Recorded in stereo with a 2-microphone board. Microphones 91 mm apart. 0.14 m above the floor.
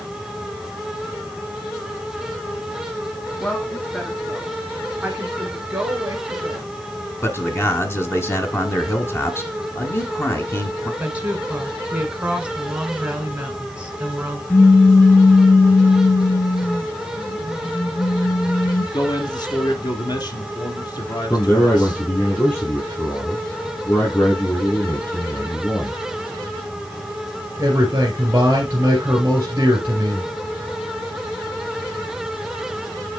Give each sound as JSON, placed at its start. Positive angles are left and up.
{"t": 3.4, "sound": "a woman speaking", "side_deg": 20, "distance_m": 1.3}
{"t": 7.2, "sound": "a man speaking", "side_deg": 30, "distance_m": 1.6}
{"t": 11.0, "sound": "a woman speaking", "side_deg": -15, "distance_m": 1.7}
{"t": 14.5, "sound": "a pop", "side_deg": 35, "distance_m": 1.0}
{"t": 18.9, "sound": "a man speaking", "side_deg": 50, "distance_m": 1.8}
{"t": 21.3, "sound": "a man speaking", "side_deg": 30, "distance_m": 3.5}
{"t": 27.6, "sound": "a man speaking", "side_deg": -30, "distance_m": 2.0}